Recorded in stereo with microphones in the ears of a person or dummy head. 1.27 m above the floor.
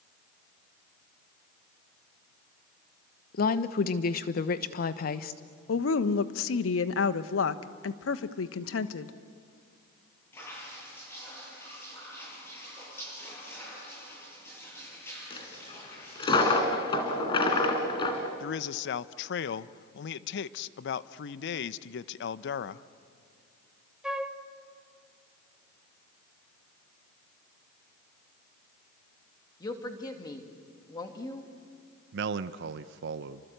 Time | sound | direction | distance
3.3 | a woman speaking | 50° left (ahead or behind) | 1.0 m
5.7 | a woman speaking | 85° left | 1.1 m
10.3 | dripping | 15° left (ahead or behind) | 10 m
15.3 | a dropped coin | 30° left (ahead or behind) | 3 m
18.4 | a man speaking | 70° left (ahead or behind) | 0.7 m
24.0 | a flute | centre (ahead or behind) | 1.2 m
29.6 | a woman speaking | 20° left (ahead or behind) | 2.5 m
32.1 | a man speaking | 70° right (ahead or behind) | 0.8 m